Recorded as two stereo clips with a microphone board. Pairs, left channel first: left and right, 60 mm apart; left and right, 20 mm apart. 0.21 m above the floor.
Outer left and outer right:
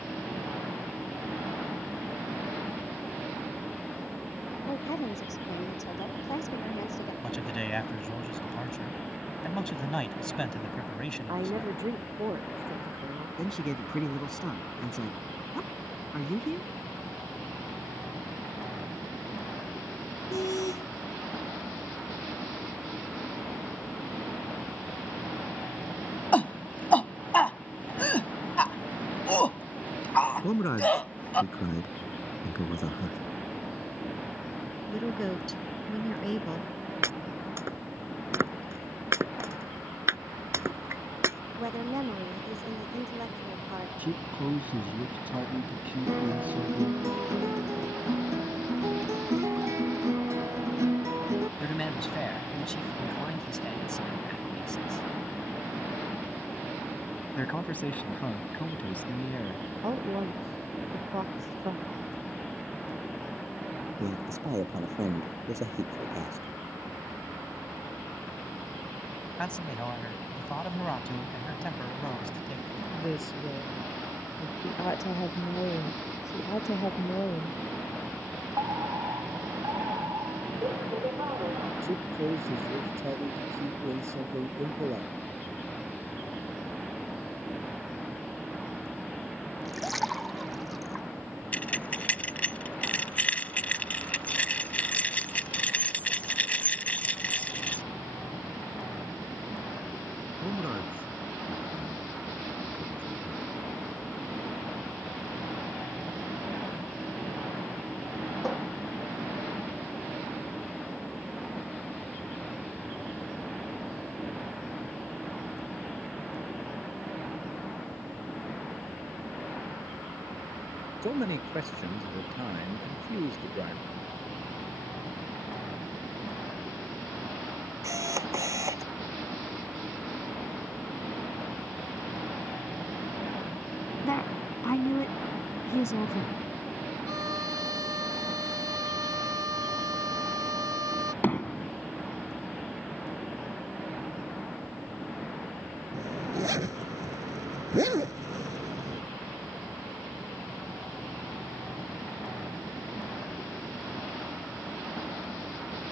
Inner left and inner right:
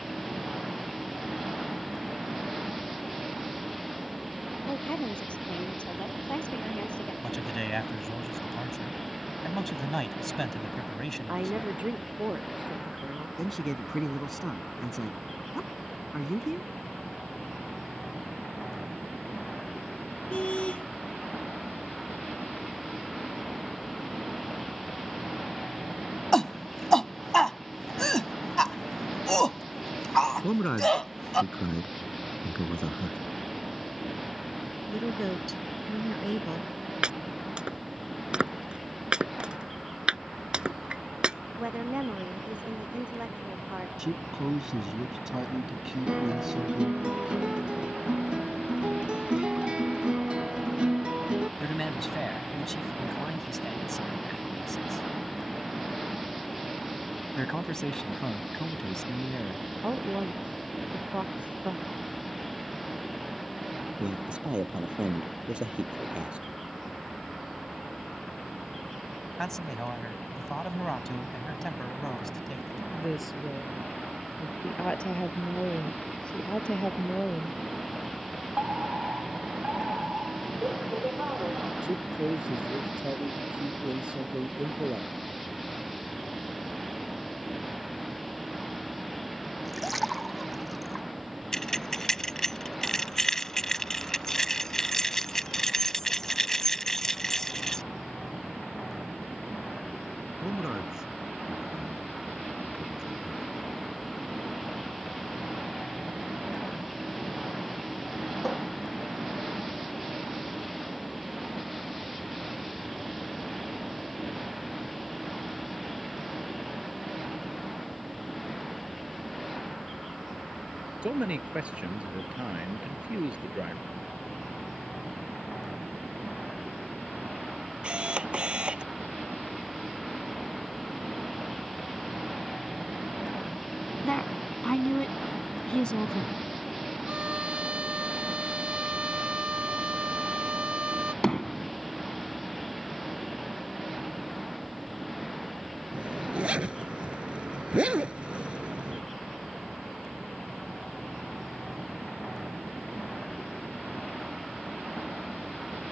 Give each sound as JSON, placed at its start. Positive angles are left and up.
{"t": 4.7, "sound": "a woman speaking", "side_deg": 70}
{"t": 7.2, "sound": "a man speaking", "side_deg": 15}
{"t": 11.3, "sound": "a woman speaking", "side_deg": -75}
{"t": 13.4, "sound": "a man speaking", "side_deg": 5}
{"t": 20.3, "sound": "a car horn", "side_deg": 70}
{"t": 26.3, "sound": "a shout", "side_deg": 25}
{"t": 30.4, "sound": "a man speaking", "side_deg": 55}
{"t": 34.9, "sound": "a woman speaking", "side_deg": 10}
{"t": 37.0, "sound": "chopping", "side_deg": -50}
{"t": 41.6, "sound": "a woman speaking", "side_deg": -70}
{"t": 44.0, "sound": "a man speaking", "side_deg": -30}
{"t": 46.1, "sound": "a guitar", "side_deg": -50}
{"t": 51.6, "sound": "a man speaking", "side_deg": 15}
{"t": 57.4, "sound": "a man speaking", "side_deg": 30}
{"t": 59.8, "sound": "a woman speaking", "side_deg": -75}
{"t": 64.0, "sound": "a man speaking", "side_deg": -55}
{"t": 69.4, "sound": "a man speaking", "side_deg": 20}
{"t": 72.9, "sound": "a woman speaking", "side_deg": 0}
{"t": 74.6, "sound": "a woman speaking", "side_deg": 60}
{"t": 78.6, "sound": "a fire alarm", "side_deg": -80}
{"t": 81.8, "sound": "a man speaking", "side_deg": -50}
{"t": 89.7, "sound": "a splash", "side_deg": 5}
{"t": 91.5, "sound": "keys jangling", "side_deg": 25}
{"t": 100.4, "sound": "a man speaking", "side_deg": -30}
{"t": 108.4, "sound": "a cupboard door", "side_deg": 0}
{"t": 121.0, "sound": "a man speaking", "side_deg": -70}
{"t": 127.8, "sound": "a camera shutter", "side_deg": -60}
{"t": 134.0, "sound": "a woman speaking", "side_deg": 50}
{"t": 137.1, "sound": "a violin", "side_deg": -80}
{"t": 141.2, "sound": "hammering", "side_deg": 35}
{"t": 145.9, "sound": "a zipper", "side_deg": -75}